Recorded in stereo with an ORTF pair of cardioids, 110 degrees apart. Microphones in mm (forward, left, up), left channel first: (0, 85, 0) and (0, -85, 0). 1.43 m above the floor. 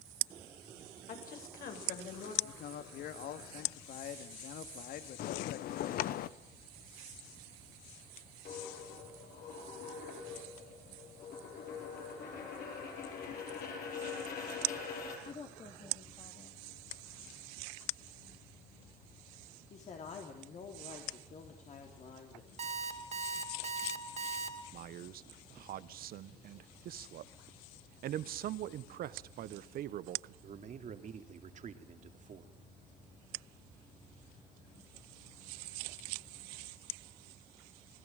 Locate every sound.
1.1 s a woman speaking: 60° left, 6.5 m; by 2.3 s 65° left, 8 m
2.4 s a man speaking: 65° left, 1.9 m
5.2 s a bell: 65° left, 1.0 m
8.4 s a dropped coin: 70° left, 8 m
15.2 s a woman speaking: 40° left, 2.5 m
19.7 s a man speaking: 45° left, 3.5 m
22.6 s an alarm clock: 40° right, 3 m
24.7 s a man speaking: 65° right, 1.2 m
30.4 s a man speaking: 50° right, 2.5 m